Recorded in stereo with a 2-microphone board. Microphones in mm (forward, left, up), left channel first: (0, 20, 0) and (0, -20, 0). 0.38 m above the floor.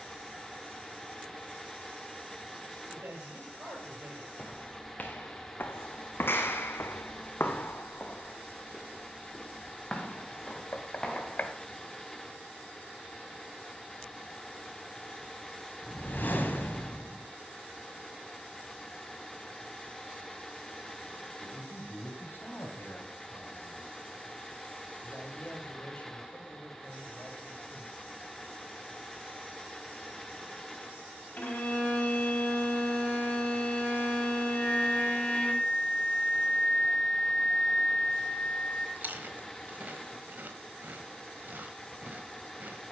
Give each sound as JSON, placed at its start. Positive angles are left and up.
{"t": 2.9, "sound": "a man speaking", "side_deg": -75, "distance_m": 6.0}
{"t": 4.4, "sound": "footsteps", "side_deg": 35, "distance_m": 1.9}
{"t": 10.5, "sound": "knocking", "side_deg": 45, "distance_m": 0.8}
{"t": 15.8, "sound": "a whoosh", "side_deg": 50, "distance_m": 2.0}
{"t": 21.4, "sound": "a man speaking", "side_deg": 60, "distance_m": 2.5}
{"t": 25.0, "sound": "a man speaking", "side_deg": 40, "distance_m": 1.9}
{"t": 31.4, "sound": "a violin", "side_deg": 35, "distance_m": 3.0}
{"t": 34.5, "sound": "a flute", "side_deg": 30, "distance_m": 5.0}
{"t": 39.0, "sound": "chewing", "side_deg": -50, "distance_m": 1.3}